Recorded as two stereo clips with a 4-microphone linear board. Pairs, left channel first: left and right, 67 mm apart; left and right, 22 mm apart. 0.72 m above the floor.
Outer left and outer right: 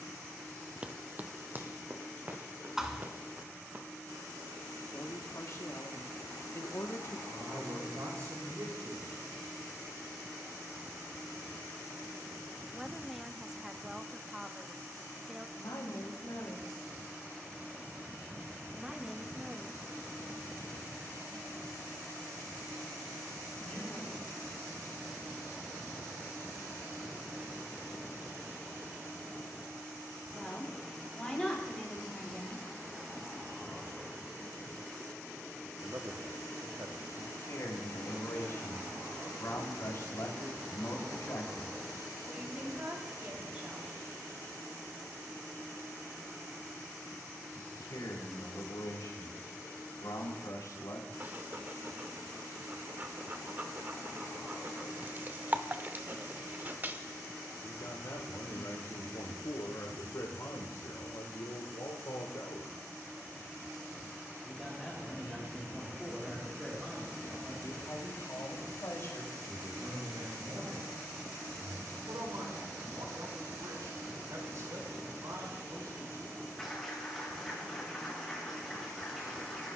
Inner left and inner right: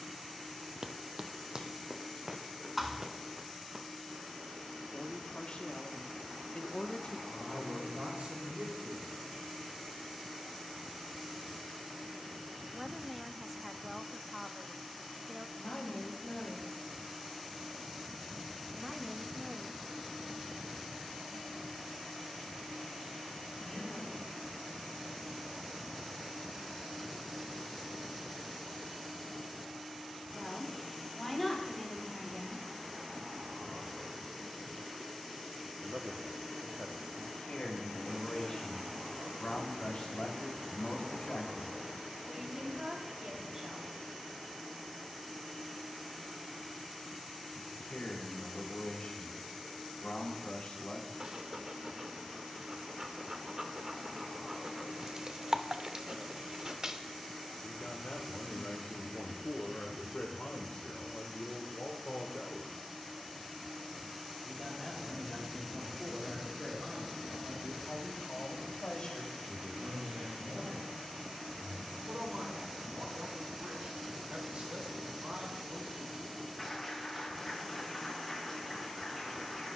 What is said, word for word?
or your partiality in order to follow not submissively. Whether man has had wealth or poverty, failed. My name is Maria. My name is Maria. Well, why not? Demanded Maria. Deliberately, because prepared deliberation, brown flesh selected most attractive. Drinking cup? Yes, Michelle. Prepared deliberation, brown flesh selected. We got that one in nineteen twenty-four at the Fred Hines show at the old Walsall Gallery. We got that one in nineteen twenty-four at the Fred Hines show at the Ivy Hall of Pleasure. We did early the next morning. I put on my hat and walked out with Rich after slept with five points of view.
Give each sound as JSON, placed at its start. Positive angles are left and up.
{"t": 0.8, "sound": "running footsteps", "side_deg": -20, "distance_m": 0.9}
{"t": 2.8, "sound": "a thud", "side_deg": -10, "distance_m": 1.5}
{"t": 4.9, "sound": "a man speaking", "side_deg": 55, "distance_m": 1.4}
{"t": 7.3, "sound": "a man speaking", "side_deg": -65, "distance_m": 5.5}
{"t": 12.7, "sound": "a woman speaking", "side_deg": -5, "distance_m": 0.8}
{"t": 15.6, "sound": "a woman speaking", "side_deg": 80, "distance_m": 3.5}
{"t": 18.8, "sound": "a woman speaking", "side_deg": -15, "distance_m": 2.0}
{"t": 23.6, "sound": "a man speaking", "side_deg": 20, "distance_m": 6.0}
{"t": 30.3, "sound": "a woman speaking", "side_deg": 15, "distance_m": 4.5}
{"t": 35.8, "sound": "a man speaking", "side_deg": -45, "distance_m": 1.3}
{"t": 37.2, "sound": "a man speaking", "side_deg": 50, "distance_m": 3.5}
{"t": 42.2, "sound": "a woman speaking", "side_deg": -25, "distance_m": 4.5}
{"t": 47.5, "sound": "a man speaking", "side_deg": 75, "distance_m": 4.0}
{"t": 51.2, "sound": "breathing", "side_deg": -30, "distance_m": 0.7}
{"t": 57.6, "sound": "a man speaking", "side_deg": 75, "distance_m": 2.0}
{"t": 64.4, "sound": "a man speaking", "side_deg": -5, "distance_m": 3.5}
{"t": 67.8, "sound": "a woman speaking", "side_deg": 50, "distance_m": 3.5}
{"t": 69.5, "sound": "a man speaking", "side_deg": -50, "distance_m": 8.0}
{"t": 71.9, "sound": "a man speaking", "side_deg": -60, "distance_m": 6.5}
{"t": 76.6, "sound": "a clap", "side_deg": 5, "distance_m": 9.0}